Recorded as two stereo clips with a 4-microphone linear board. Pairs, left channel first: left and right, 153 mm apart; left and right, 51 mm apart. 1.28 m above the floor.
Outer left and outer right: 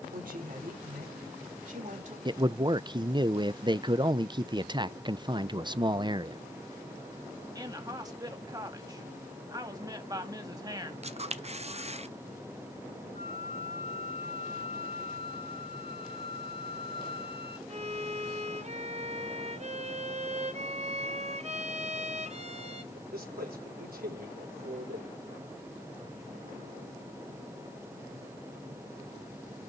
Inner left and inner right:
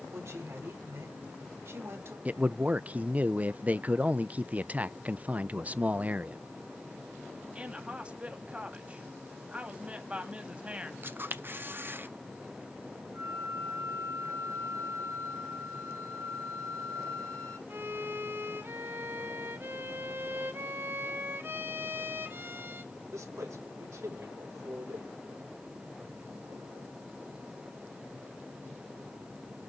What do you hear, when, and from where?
0.1 s a woman speaking: 65° right (ahead or behind), 5 m; by 2.1 s 55° right (ahead or behind), 4.5 m
2.2 s a man speaking: 30° right (ahead or behind), 0.5 m
7.5 s a woman speaking: 25° right (ahead or behind), 1.8 m
11.0 s a camera shutter: 45° right (ahead or behind), 0.6 m
13.1 s a flute: 80° right, 1.3 m
17.7 s a violin: 45° right (ahead or behind), 1.1 m
22.9 s a man speaking: 75° right (ahead or behind), 6 m